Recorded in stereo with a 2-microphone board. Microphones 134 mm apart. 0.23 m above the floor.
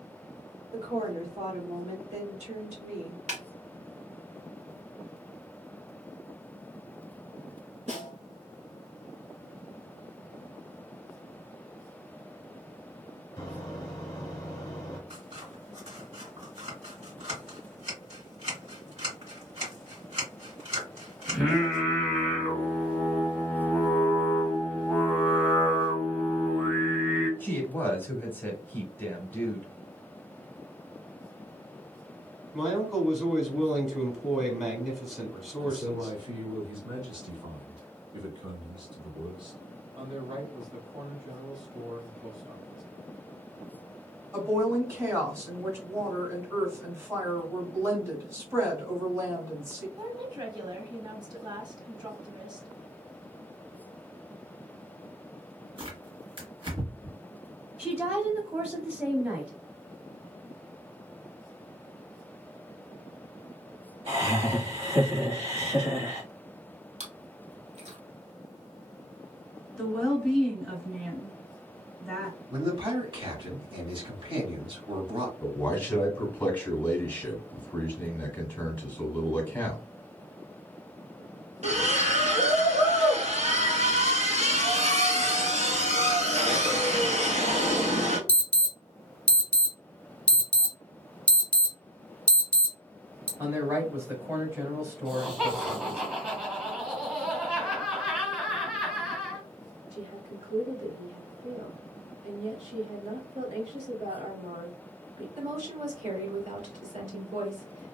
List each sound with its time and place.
0.7 s a woman speaking: 60° right (ahead or behind), 2 m
3.3 s a snare drum: 55° right (ahead or behind), 0.9 m
7.9 s a snare drum: 60° right (ahead or behind), 1.5 m
13.4 s a microwave: 25° left (ahead or behind), 1.2 m
15.1 s scissors: 50° right (ahead or behind), 1.9 m
21.3 s singing: 10° right (ahead or behind), 1.5 m
27.4 s a woman speaking: 10° left (ahead or behind), 1.0 m
32.5 s a man speaking: 5° right (ahead or behind), 1.0 m
35.6 s a man speaking: 35° right (ahead or behind), 1.7 m
40.0 s a man speaking: 50° right (ahead or behind), 1.8 m
44.3 s a woman speaking: 20° right (ahead or behind), 1.4 m
50.0 s a woman speaking: 30° right (ahead or behind), 1.0 m
55.8 s tearing paper: 40° right (ahead or behind), 1.8 m
57.8 s a woman speaking: 10° right (ahead or behind), 1.2 m
64.1 s laughter: 55° right (ahead or behind), 1.8 m
67.0 s chewing: 60° right (ahead or behind), 1.4 m
69.7 s a woman speaking: 5° left (ahead or behind), 1.3 m
72.5 s a man speaking: 40° right (ahead or behind), 1.4 m
75.4 s a man speaking: 10° left (ahead or behind), 1.5 m
81.6 s a splash: 55° right (ahead or behind), 0.8 m
88.3 s an alarm: 10° left (ahead or behind), 0.8 m
93.4 s a man speaking: 20° right (ahead or behind), 1.1 m
95.0 s laughter: 5° right (ahead or behind), 1.8 m
99.9 s a woman speaking: 55° right (ahead or behind), 2 m
105.4 s a woman speaking: 65° right (ahead or behind), 2.0 m